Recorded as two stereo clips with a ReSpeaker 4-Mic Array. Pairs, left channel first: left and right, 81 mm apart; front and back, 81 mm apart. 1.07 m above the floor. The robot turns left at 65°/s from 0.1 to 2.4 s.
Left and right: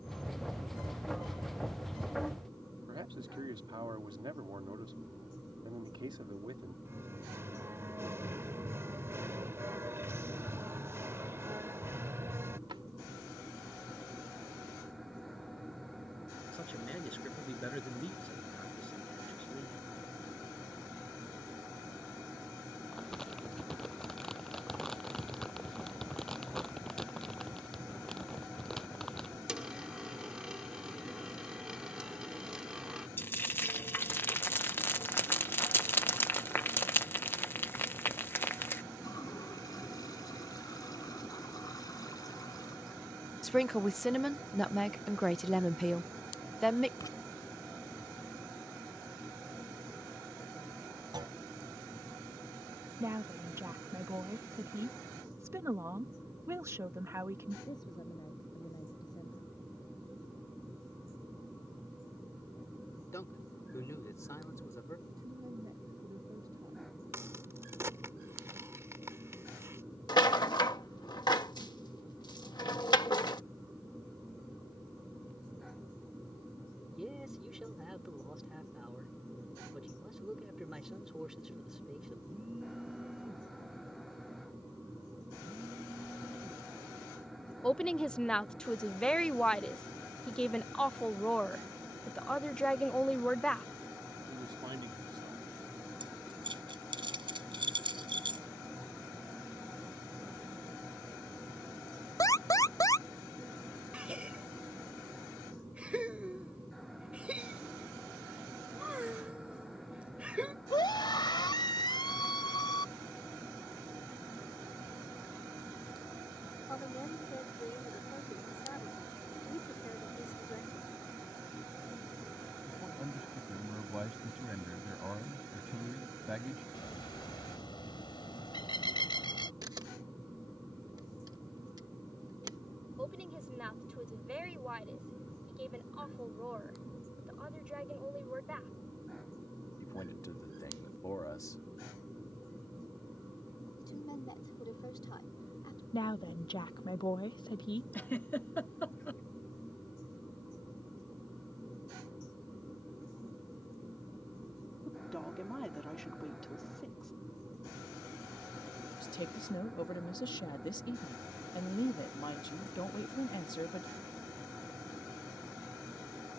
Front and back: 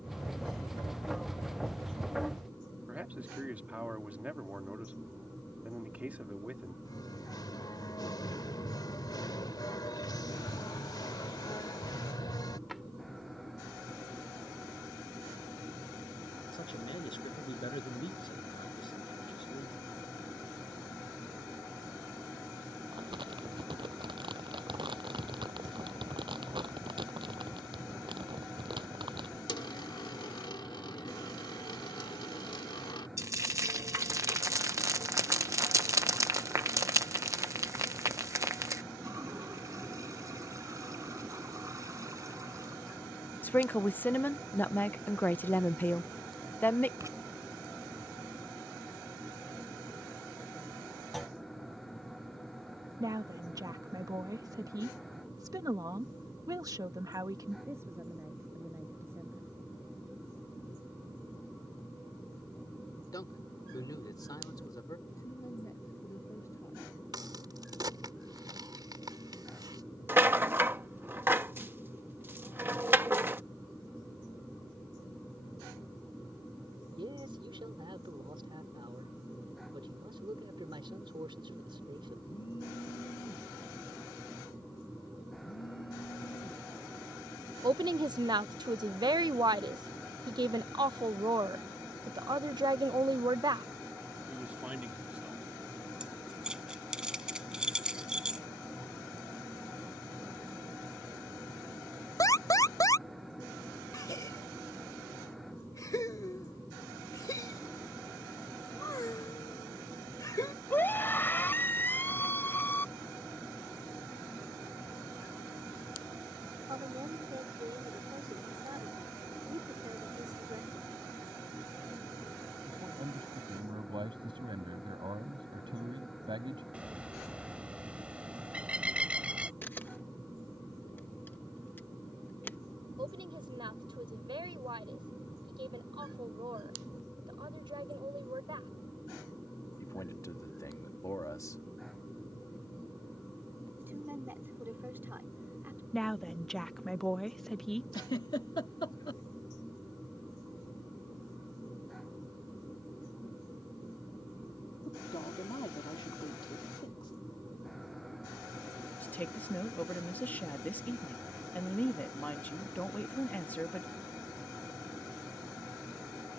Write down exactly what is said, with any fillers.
Perhaps his curious power was never more noticeable than in the case of the Within. Such a manuscript would be better than me, said the Countess Sprinkle with cinnamon, nutmeg and grated lemon peel. Then mix. Now then, Jack, my boy, said he, spin along. We'll show them how we can. This was on the ninth of the ninth of December. Duncan, who knew that silence was a virtue. Horses from the station. Opening his mouth to its very widest, he gave an awful roar, but the other dragon only roared back. He was finding himself. While the men began to get into the horses and saddles, we prepared a hasty breakfast. Before understood them were obliged to surrender their arms, artillery, baggage. Opening his mouth to its very widest, he gave an awful roar, but the other dragon only roared back. He pointed to the thing before us. The two men met for the first time. Now then, Jack, my boy, said he. What dog am I that I should wait till six? To take this note over to Missus Shadd this evening, and leave it, mind you. Don't wait for an answer, but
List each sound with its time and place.
2.9 s a man speaking: 110° right
6.8 s singing: 35° right
12.7 s a drawer: 90° right
16.5 s a man speaking: 15° left
22.9 s crumpling: 175° left
29.5 s a dropped coin: 10° right
33.2 s frying: 145° left
39.0 s a toilet flushing: 130° left
43.4 s a woman speaking: 5° left
47.0 s writing: 130° left
51.1 s a clunk: 90° right
53.0 s a woman speaking: 140° right
57.7 s a woman speaking: 120° left
63.1 s a man speaking: 40° left
65.1 s a woman speaking: 50° right
67.1 s a crack: 145° right
70.1 s a rattle: 120° left
76.9 s a man speaking: 175° right
82.3 s a phone buzzing: 15° right
87.6 s a woman speaking: 170° left
94.3 s a man speaking: 110° right
96.0 s keys jangling: 100° right
102.2 s an alarm: 45° left
103.9 s a gasp: 20° right
110.7 s a scream: 65° left
116.7 s a woman speaking: 150° left
122.7 s a man speaking: 170° right
126.7 s a bird: 105° left
129.6 s a camera shutter: 60° right
133.0 s a woman speaking: 170° right
139.8 s a man speaking: 45° left
143.8 s a woman speaking: 120° left
145.9 s a woman speaking: 85° left
147.9 s a giggle: 25° left
154.8 s a woman speaking: 5° left
159.0 s a woman speaking: 70° left